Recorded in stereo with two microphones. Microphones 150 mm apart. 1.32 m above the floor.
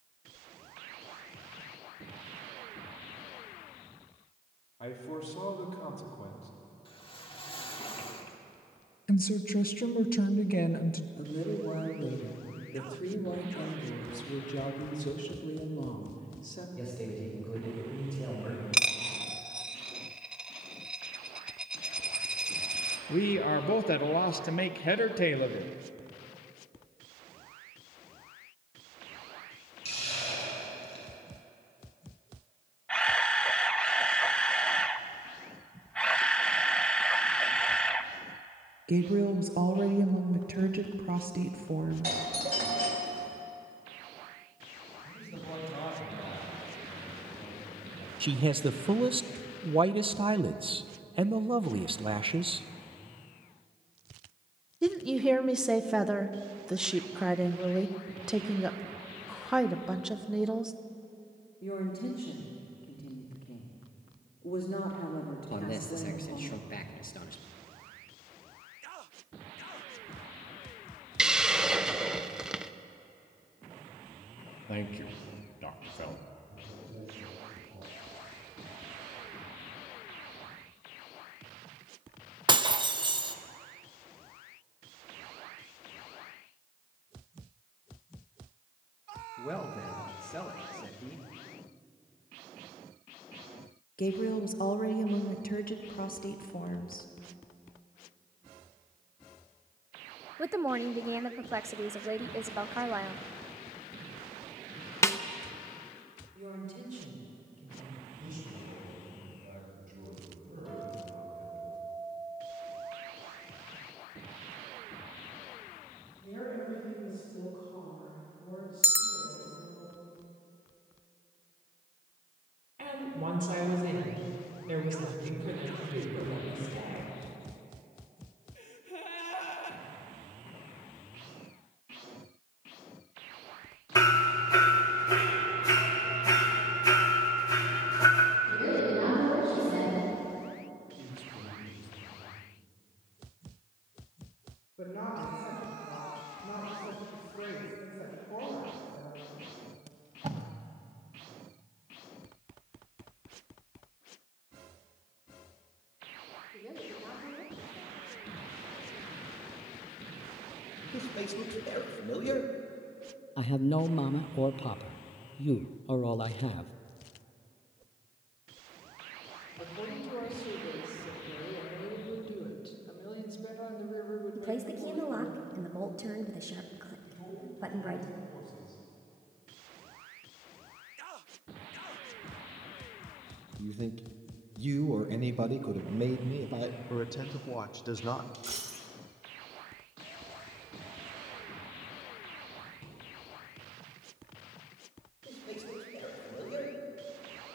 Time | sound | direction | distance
4.8 | a man speaking | 40° left (ahead or behind) | 3 m
6.8 | a whoosh | 35° left (ahead or behind) | 1.3 m
9.1 | a woman speaking | 65° left (ahead or behind) | 0.8 m
11.2 | a woman speaking | 50° left (ahead or behind) | 2.5 m
16.8 | a man speaking | 5° left (ahead or behind) | 7 m
18.7 | a dropped coin | 5° right (ahead or behind) | 0.6 m
23.1 | a man speaking | 65° left (ahead or behind) | 0.8 m
29.9 | a hiss | 40° left (ahead or behind) | 5.5 m
32.9 | a camera shutter | 5° left (ahead or behind) | 0.7 m
38.9 | a woman speaking | 65° right (ahead or behind) | 0.9 m
42.0 | a doorbell | 70° right (ahead or behind) | 3 m
45.0 | a man speaking | 40° left (ahead or behind) | 6.5 m
48.2 | a man speaking | 35° right (ahead or behind) | 0.6 m
54.8 | a woman speaking | 5° right (ahead or behind) | 1.0 m
61.6 | a woman speaking | 75° left (ahead or behind) | 2 m
65.5 | a man speaking | 60° left (ahead or behind) | 1.6 m
71.2 | a hiss | 5° right (ahead or behind) | 0.7 m
74.7 | a man speaking | 60° left (ahead or behind) | 1.6 m
76.5 | a man speaking | 85° right | 10 m
82.5 | breaking glass | 30° right (ahead or behind) | 0.6 m
89.4 | a man speaking | 5° left (ahead or behind) | 2 m
94.0 | a woman speaking | 65° left (ahead or behind) | 1.6 m
100.4 | a woman speaking | 20° right (ahead or behind) | 0.6 m
105.0 | a snare drum | 20° left (ahead or behind) | 0.8 m
106.3 | a woman speaking | 50° right (ahead or behind) | 5 m
108.2 | a man speaking | 60° right (ahead or behind) | 7 m
110.7 | a guitar | centre (ahead or behind) | 9.5 m
116.2 | a woman speaking | 30° left (ahead or behind) | 8 m
118.8 | a bell | 75° left (ahead or behind) | 0.7 m
122.8 | a woman speaking | 60° right (ahead or behind) | 5.5 m
128.6 | a gasp | 45° left (ahead or behind) | 1.3 m
133.9 | hammering | 25° left (ahead or behind) | 2.5 m
138.4 | a woman speaking | 45° right (ahead or behind) | 9 m
141.0 | a man speaking | 85° right | 3 m
144.8 | a woman speaking | 70° left (ahead or behind) | 3.5 m
149.9 | tape being pulled | 45° right (ahead or behind) | 1.2 m
156.5 | a woman speaking | centre (ahead or behind) | 3 m
160.9 | a man speaking | 40° left (ahead or behind) | 2 m
163.4 | a man speaking | 40° left (ahead or behind) | 0.5 m
169.6 | a woman speaking | 35° left (ahead or behind) | 3 m
174.3 | a woman speaking | 20° right (ahead or behind) | 1.9 m
177.0 | a man speaking | 30° left (ahead or behind) | 8 m
183.6 | a man speaking | 45° right (ahead or behind) | 1.0 m
186.9 | a man speaking | 25° left (ahead or behind) | 0.9 m
188.3 | a dropped coin | 40° right (ahead or behind) | 1.4 m
192.8 | a rattle | 50° left (ahead or behind) | 8 m
195.2 | a man speaking | 40° left (ahead or behind) | 5.5 m